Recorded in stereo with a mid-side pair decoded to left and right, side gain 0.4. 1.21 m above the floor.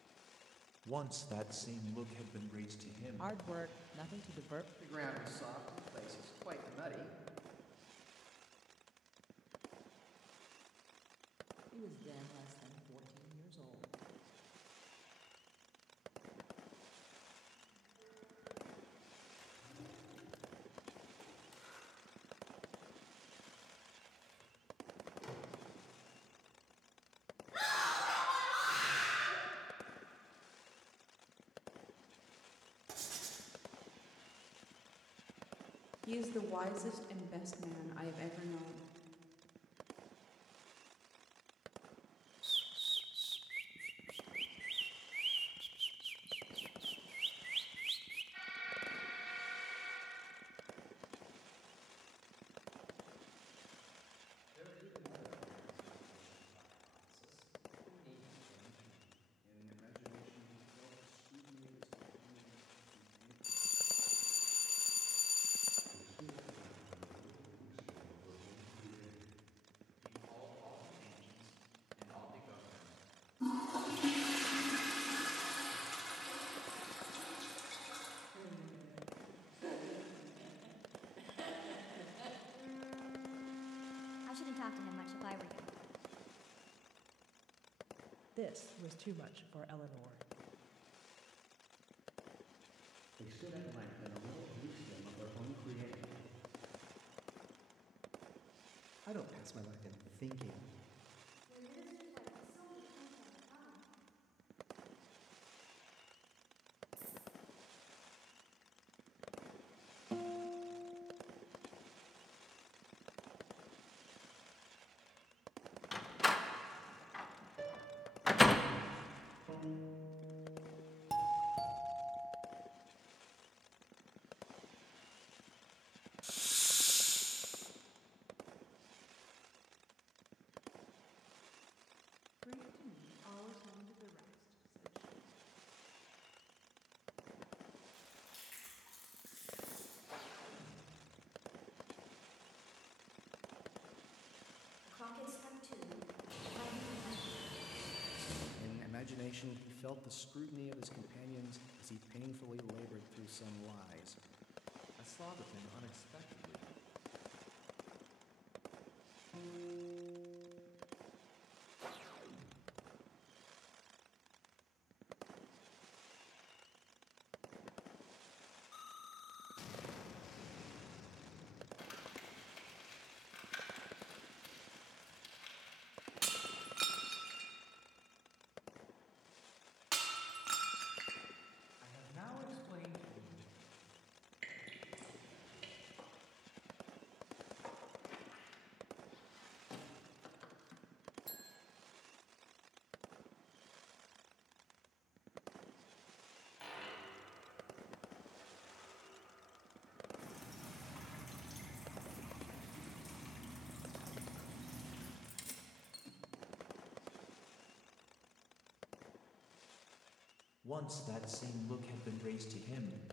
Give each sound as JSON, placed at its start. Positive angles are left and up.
{"t": 0.8, "sound": "a man speaking", "azimuth_deg": -40, "distance_m": 0.7}
{"t": 3.2, "sound": "a woman speaking", "azimuth_deg": 0, "distance_m": 0.6}
{"t": 4.8, "sound": "a man speaking", "azimuth_deg": -25, "distance_m": 2.0}
{"t": 11.7, "sound": "a woman speaking", "azimuth_deg": -40, "distance_m": 1.6}
{"t": 17.6, "sound": "a squeak", "azimuth_deg": -60, "distance_m": 5.0}
{"t": 19.4, "sound": "a drawer", "azimuth_deg": 40, "distance_m": 1.1}
{"t": 21.5, "sound": "a zipper", "azimuth_deg": -10, "distance_m": 2.0}
{"t": 27.5, "sound": "a scream", "azimuth_deg": 40, "distance_m": 3.5}
{"t": 32.9, "sound": "writing", "azimuth_deg": -70, "distance_m": 1.6}
{"t": 36.1, "sound": "a woman speaking", "azimuth_deg": 25, "distance_m": 1.4}
{"t": 42.4, "sound": "a bird", "azimuth_deg": -25, "distance_m": 0.6}
{"t": 48.3, "sound": "an alarm", "azimuth_deg": -15, "distance_m": 4.0}
{"t": 54.5, "sound": "a man speaking", "azimuth_deg": 20, "distance_m": 5.0}
{"t": 59.4, "sound": "a man speaking", "azimuth_deg": 50, "distance_m": 2.0}
{"t": 63.4, "sound": "a bell", "azimuth_deg": 60, "distance_m": 0.7}
{"t": 65.9, "sound": "a man speaking", "azimuth_deg": -60, "distance_m": 2.5}
{"t": 70.0, "sound": "a man speaking", "azimuth_deg": -30, "distance_m": 4.0}
{"t": 73.4, "sound": "a toilet flushing", "azimuth_deg": 5, "distance_m": 2.0}
{"t": 78.3, "sound": "laughter", "azimuth_deg": -50, "distance_m": 3.0}
{"t": 82.5, "sound": "a flute", "azimuth_deg": 5, "distance_m": 1.8}
{"t": 84.3, "sound": "a woman speaking", "azimuth_deg": 50, "distance_m": 1.0}
{"t": 88.4, "sound": "a woman speaking", "azimuth_deg": -65, "distance_m": 0.5}
{"t": 93.2, "sound": "a man speaking", "azimuth_deg": -30, "distance_m": 1.9}
{"t": 99.1, "sound": "a man speaking", "azimuth_deg": -45, "distance_m": 1.3}
{"t": 101.5, "sound": "a woman speaking", "azimuth_deg": -35, "distance_m": 4.5}
{"t": 107.0, "sound": "a dropped coin", "azimuth_deg": -50, "distance_m": 2.5}
{"t": 110.1, "sound": "a guitar", "azimuth_deg": -20, "distance_m": 0.8}
{"t": 115.9, "sound": "a door slam", "azimuth_deg": 20, "distance_m": 0.8}
{"t": 117.6, "sound": "a piano", "azimuth_deg": -35, "distance_m": 2.5}
{"t": 119.5, "sound": "a guitar", "azimuth_deg": -60, "distance_m": 3.5}
{"t": 121.1, "sound": "a doorbell", "azimuth_deg": 0, "distance_m": 1.6}
{"t": 126.2, "sound": "a hiss", "azimuth_deg": 10, "distance_m": 0.9}
{"t": 132.4, "sound": "a woman speaking", "azimuth_deg": 20, "distance_m": 1.4}
{"t": 137.9, "sound": "chewing", "azimuth_deg": 20, "distance_m": 5.0}
{"t": 140.1, "sound": "a whoosh", "azimuth_deg": 30, "distance_m": 1.9}
{"t": 144.8, "sound": "a woman speaking", "azimuth_deg": 20, "distance_m": 5.0}
{"t": 146.3, "sound": "a bird", "azimuth_deg": 30, "distance_m": 2.0}
{"t": 148.6, "sound": "a man speaking", "azimuth_deg": 60, "distance_m": 0.6}
{"t": 155.0, "sound": "a man speaking", "azimuth_deg": 50, "distance_m": 1.2}
{"t": 159.3, "sound": "a guitar", "azimuth_deg": 5, "distance_m": 3.0}
{"t": 161.8, "sound": "a whoosh", "azimuth_deg": -30, "distance_m": 0.8}
{"t": 168.7, "sound": "an explosion", "azimuth_deg": 65, "distance_m": 0.5}
{"t": 171.8, "sound": "crumpling", "azimuth_deg": 65, "distance_m": 2.0}
{"t": 176.2, "sound": "breaking glass", "azimuth_deg": -45, "distance_m": 1.4}
{"t": 181.8, "sound": "a man speaking", "azimuth_deg": 65, "distance_m": 2.5}
{"t": 184.4, "sound": "dripping", "azimuth_deg": -60, "distance_m": 1.8}
{"t": 186.0, "sound": "a clink", "azimuth_deg": 15, "distance_m": 1.1}
{"t": 188.0, "sound": "a squeak", "azimuth_deg": 55, "distance_m": 1.2}
{"t": 191.3, "sound": "a bell", "azimuth_deg": -5, "distance_m": 1.0}
{"t": 196.6, "sound": "a dropped coin", "azimuth_deg": 5, "distance_m": 3.5}
{"t": 200.2, "sound": "dripping", "azimuth_deg": 15, "distance_m": 2.5}
{"t": 205.2, "sound": "keys jangling", "azimuth_deg": 20, "distance_m": 1.5}
{"t": 210.6, "sound": "a man speaking", "azimuth_deg": 45, "distance_m": 1.6}